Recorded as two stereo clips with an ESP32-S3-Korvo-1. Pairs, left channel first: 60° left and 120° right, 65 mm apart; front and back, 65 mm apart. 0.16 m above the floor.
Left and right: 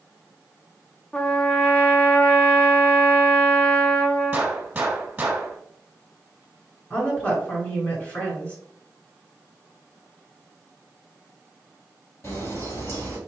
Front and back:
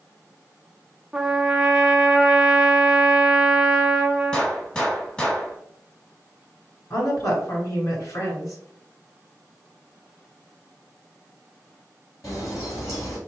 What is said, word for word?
On the platform he met friends.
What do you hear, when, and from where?
1.1 s a trumpet: 115° left, 0.7 m
4.3 s a gunshot: 65° right, 1.1 m
6.9 s a woman speaking: straight ahead, 1.9 m
12.2 s a bird: 25° left, 2.5 m